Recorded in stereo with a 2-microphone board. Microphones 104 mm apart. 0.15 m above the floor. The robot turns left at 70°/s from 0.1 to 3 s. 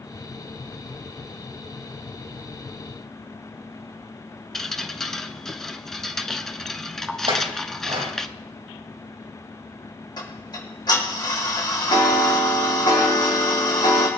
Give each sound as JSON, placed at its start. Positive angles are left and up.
{"t": 4.5, "sound": "dripping", "side_deg": 5, "distance_m": 0.6}
{"t": 7.3, "sound": "a clink", "side_deg": -70, "distance_m": 4.0}
{"t": 10.2, "sound": "ticking", "side_deg": 45, "distance_m": 5.5}